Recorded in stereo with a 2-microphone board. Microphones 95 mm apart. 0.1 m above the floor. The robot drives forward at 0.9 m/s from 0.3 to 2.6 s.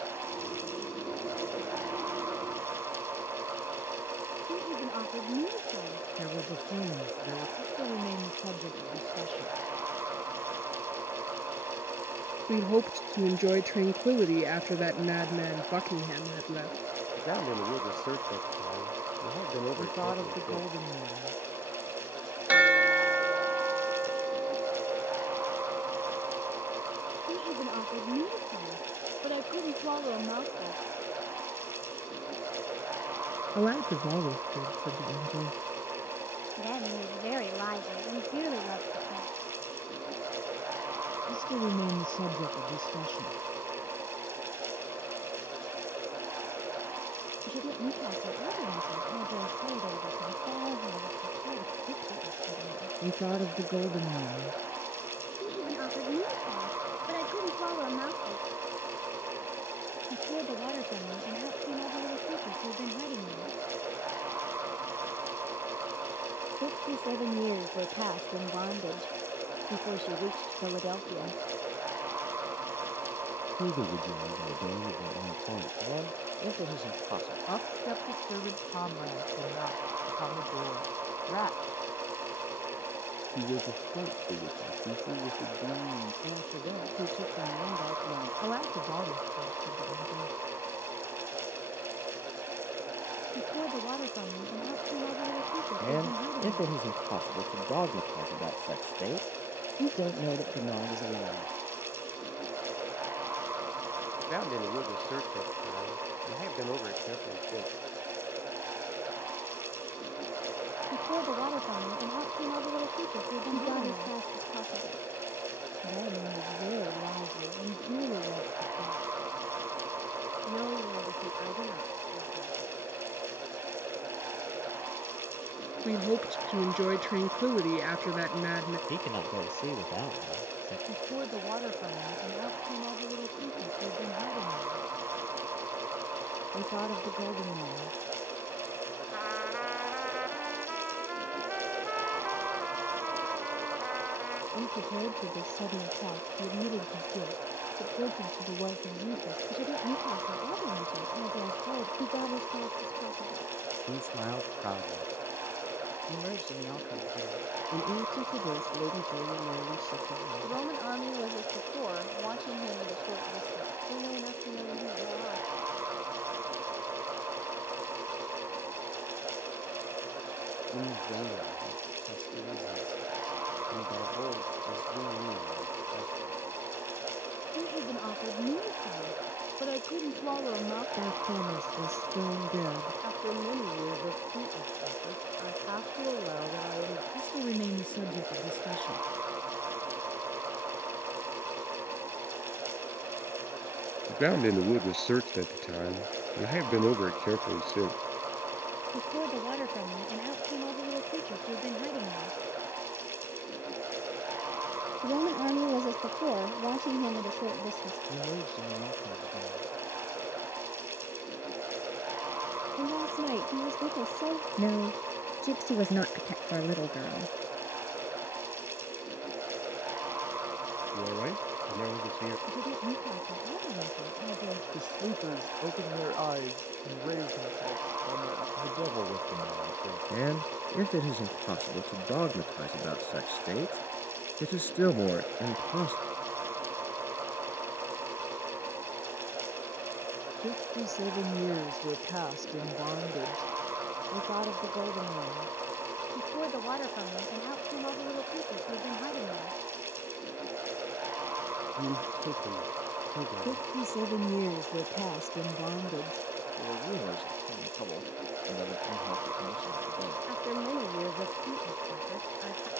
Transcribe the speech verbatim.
There was a fume that would still remain the subject of discussion. We hoped to enjoy tranquility after that madman Buckingham had left. Down in the wood research at the time, we had been over. We thought of the golden mean. He even offered me some, but I couldn't swallow a mouthful. A lad to Volus could, said the angel. Then he is very lively and dearly loves to play. This still remained the subject of discussion. We shall be at Newcastle all the winter, and I dare say there will be some fine harvests of toad if big partners come along. We thought of the golden mean. He even offered me some, but I couldn't swallow a mouthful. He poured the water from me, and out came all the little creatures who had been hiding there. Fifty-seven years were passed in bondage before she reached Philadelphia. Here they were joined by a band of their own party, and impetus impossible. Up stepped the servant's comrade to knock upon the door. Rap! He was a frightful-looking creature with a gleam. After that, he took them one dark night. Alas, the Volus did, said the angel. He poured the water from me, and out came all the little creatures who had been hiding there. And if it is impossible to dogmatize about such things, we don't know that Bernard is alive. Found in the wood research at the time, and I have been over it carefully since. He poured the water from me, and out came all the little creatures who had been hiding there. He got as fast as possible. Then he is very lively and dearly loves to play. No, your majesty, I do not, said Joseph. We hoped to enjoy tranquility after that madman. He cannot go to sea without me, said. He poured the water from me, and out came all the little creatures who had been hiding there. We thought of the golden mean. Unprepared for this sudden attack, he admitted his guilt, but Joseph to the wife of Xerxes, we shall be at Newcastle all the winter, and I dare say he got as fast as possible. He smiled proudly. Emerged in the alcove again. In answer to this, Lady Julia merely shook her head. The Roman army was as before, watching him at a short distance. They know enough to know when he's well off. In vain he protested his innocence, and divulged his real name and profession. He even offered me some, but I couldn't swallow a mouthful. Our promise was stone dead. After many years of fruitless effort, I have to allow that I am... This still remained the subject of discussion. The ground in the wood was searched at the time, and I have been over it carefully since. He poured the water from me, and out came all the little creatures who had been hiding there. The Roman army was as before, watching him at a short distance. He emerged in the alcove again. And last night he was with us so... No, Gypsy was not the pet for a little girl. You all right? I nearly could see her. We shall be at Newcastle all the winter, and I dare... The sleepers opened their eyes and raised themselves on their... The devil with the man, sir. And if it is impossible to dogmatize about such states, it is still more impossible. Fifty-seven years were passed in bondage. We thought of the golden mean. He poured the water from me, and out came all the little creatures who had been hiding there. I am so pleased, so glad. Fifty-seven years were passed in bondage. There were rumors of some trouble and of an unhealthy condition of the bed. After many years of fruitless effort, I ha-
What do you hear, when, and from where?
4.5 s a woman speaking: 55° right (ahead or behind)
6.2 s a man speaking: 20° left (ahead or behind)
7.6 s a woman speaking: centre (ahead or behind)
12.5 s a woman speaking: 35° right (ahead or behind)
17.2 s a man speaking: 45° left (ahead or behind)
19.8 s a woman speaking: 10° left (ahead or behind)
22.5 s a bell: 15° right (ahead or behind)
27.3 s a woman speaking: 85° right
33.5 s a woman speaking: 15° left (ahead or behind)
36.6 s a woman speaking: 20° left (ahead or behind)
41.3 s a woman speaking: 55° left (ahead or behind)
47.5 s a woman speaking: 55° right (ahead or behind)
53.0 s a woman speaking: 5° right (ahead or behind)
55.4 s a woman speaking: 5° right (ahead or behind)
60.1 s a woman speaking: 15° right (ahead or behind)
66.6 s a woman speaking: 55° right (ahead or behind)
73.6 s a man speaking: 60° left (ahead or behind)
75.8 s a man speaking: 85° right
77.5 s a woman speaking: 40° left (ahead or behind)
83.3 s a man speaking: 35° left (ahead or behind)
86.2 s a man speaking: 80° right
88.4 s a woman speaking: 20° right (ahead or behind)
93.3 s a woman speaking: 40° left (ahead or behind)
95.8 s a man speaking: 20° left (ahead or behind)
99.8 s a man speaking: 40° left (ahead or behind)
104.2 s a man speaking: 5° left (ahead or behind)
110.9 s a woman speaking: 60° right (ahead or behind)
113.5 s a woman speaking: 60° left (ahead or behind)
115.8 s a woman speaking: 75° right (ahead or behind)
120.5 s a woman speaking: 45° right (ahead or behind)
125.8 s a woman speaking: 5° right (ahead or behind)
128.9 s a man speaking: 25° left (ahead or behind)
130.9 s a woman speaking: 45° right (ahead or behind)
136.5 s a woman speaking: 25° left (ahead or behind)
139.1 s a trumpet: 10° right (ahead or behind)
144.5 s a woman speaking: 45° left (ahead or behind)
149.5 s a woman speaking: 60° left (ahead or behind)
152.0 s a woman speaking: 70° left (ahead or behind)
153.8 s a man speaking: 25° right (ahead or behind)
156.1 s a man speaking: centre (ahead or behind)
157.7 s a woman speaking: 40° left (ahead or behind)
160.4 s a woman speaking: 10° right (ahead or behind)
163.9 s a woman speaking: 45° left (ahead or behind)
170.7 s a man speaking: 60° left (ahead or behind)
177.6 s a woman speaking: 20° left (ahead or behind)
181.0 s a woman speaking: 30° right (ahead or behind)
183.0 s a woman speaking: 50° right (ahead or behind)
187.1 s a woman speaking: 15° left (ahead or behind)
194.1 s a man speaking: 5° left (ahead or behind)
198.9 s a woman speaking: 10° right (ahead or behind)
205.0 s a woman speaking: 45° right (ahead or behind)
208.1 s a man speaking: 50° left (ahead or behind)
212.8 s a woman speaking: 30° right (ahead or behind)
214.6 s a woman speaking: 30° left (ahead or behind)
220.9 s a man speaking: 15° left (ahead or behind)
222.5 s a woman speaking: 55° right (ahead or behind)
224.7 s a woman speaking: 50° right (ahead or behind)
228.6 s a man speaking: 45° right (ahead or behind)
230.1 s a man speaking: 20° left (ahead or behind)
240.4 s a woman speaking: 35° right (ahead or behind)
244.1 s a woman speaking: 80° right
246.2 s a woman speaking: 35° left (ahead or behind)
251.8 s a man speaking: 60° right (ahead or behind)
253.4 s a woman speaking: 30° left (ahead or behind)
256.6 s a man speaking: 65° left (ahead or behind)
260.3 s a woman speaking: centre (ahead or behind)